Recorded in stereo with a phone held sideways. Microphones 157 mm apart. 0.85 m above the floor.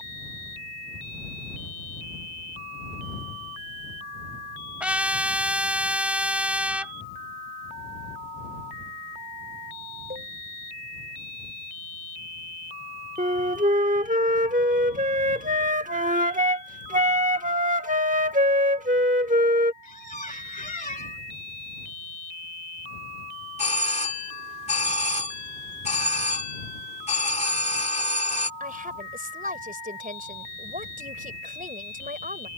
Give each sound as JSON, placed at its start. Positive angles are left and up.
{"t": 4.8, "sound": "a trumpet", "side_deg": -10}
{"t": 10.1, "sound": "a cowbell", "side_deg": -85}
{"t": 13.2, "sound": "a flute", "side_deg": -55}
{"t": 19.8, "sound": "a squeak", "side_deg": 55}
{"t": 23.6, "sound": "a doorbell", "side_deg": 45}
{"t": 28.6, "sound": "a woman speaking", "side_deg": -60}